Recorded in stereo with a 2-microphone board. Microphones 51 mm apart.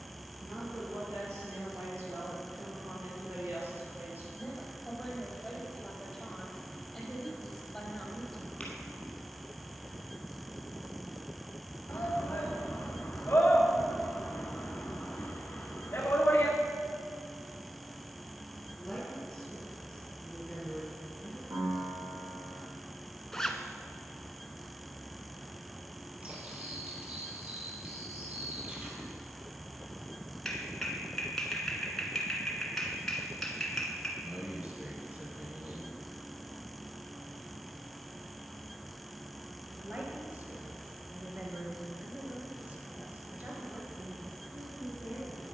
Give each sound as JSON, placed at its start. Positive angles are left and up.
{"t": 0.4, "sound": "a woman speaking", "side_deg": -65, "distance_m": 4.5}
{"t": 4.3, "sound": "a woman speaking", "side_deg": 5, "distance_m": 4.5}
{"t": 8.6, "sound": "tapping", "side_deg": 15, "distance_m": 2.0}
{"t": 11.9, "sound": "a shout", "side_deg": 40, "distance_m": 1.4}
{"t": 18.6, "sound": "a woman speaking", "side_deg": 15, "distance_m": 3.5}
{"t": 21.5, "sound": "a piano", "side_deg": -70, "distance_m": 3.0}
{"t": 23.3, "sound": "a zipper", "side_deg": 10, "distance_m": 0.7}
{"t": 26.2, "sound": "cutlery clinking", "side_deg": -25, "distance_m": 1.9}
{"t": 30.4, "sound": "a clap", "side_deg": 10, "distance_m": 1.5}
{"t": 34.2, "sound": "a man speaking", "side_deg": -25, "distance_m": 2.5}
{"t": 39.7, "sound": "a woman speaking", "side_deg": -30, "distance_m": 2.5}
{"t": 44.5, "sound": "a woman speaking", "side_deg": -60, "distance_m": 3.5}